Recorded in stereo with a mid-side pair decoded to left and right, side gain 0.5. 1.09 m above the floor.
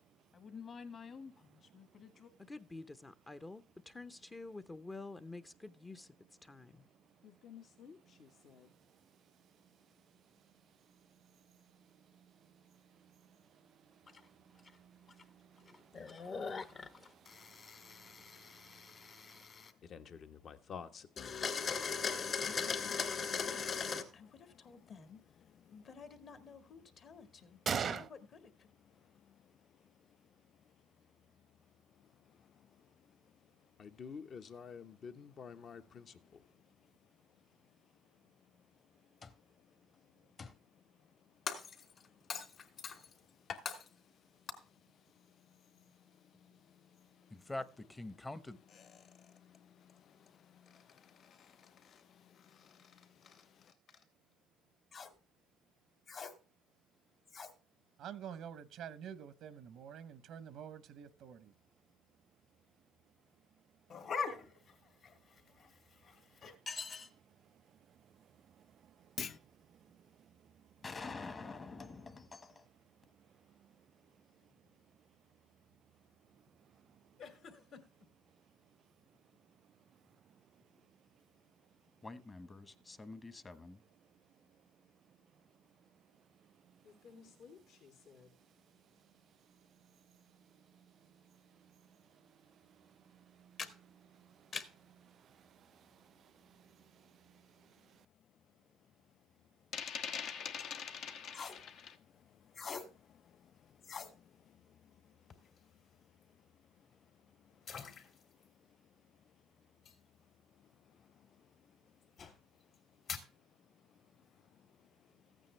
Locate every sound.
0.3 s a woman speaking: 40° left, 1.7 m; by 2.3 s 50° left, 2.5 m
2.4 s a woman speaking: 20° left, 0.7 m
7.2 s a woman speaking: 55° left, 1.2 m
14.1 s chewing: 40° left, 1.0 m
17.2 s a buzzer: 45° left, 2 m
19.8 s a man speaking: 50° left, 1.2 m
21.2 s a blender: 45° left, 2.5 m
24.1 s a woman speaking: 50° left, 1.7 m
27.7 s a gunshot: 45° right, 0.7 m
33.8 s a man speaking: 50° left, 1.1 m
39.2 s an alarm clock: 40° left, 1.5 m
41.5 s breaking glass: 50° left, 3 m
43.5 s tapping: 65° left, 1.6 m
47.3 s a man speaking: 15° left, 0.9 m
48.7 s a squeak: 55° left, 2.5 m
54.9 s tape being pulled: 45° left, 1.9 m
58.0 s a man speaking: 65° right, 0.8 m
63.9 s a dog barking: 55° left, 2.5 m
66.7 s dishes clattering: 35° left, 1.5 m
69.2 s a clunk: 45° left, 0.7 m
70.8 s a gunshot: 30° left, 1.4 m
77.2 s a giggle: 60° left, 2 m
82.0 s a man speaking: 25° left, 1.2 m
86.8 s a woman speaking: 70° left, 3 m
93.6 s a camera shutter: 45° left, 1.6 m
99.7 s a rattle: 65° left, 1.1 m
101.3 s tape being pulled: 45° left, 2 m
105.3 s a splash: 55° left, 3 m
112.2 s a whoosh: 45° left, 3 m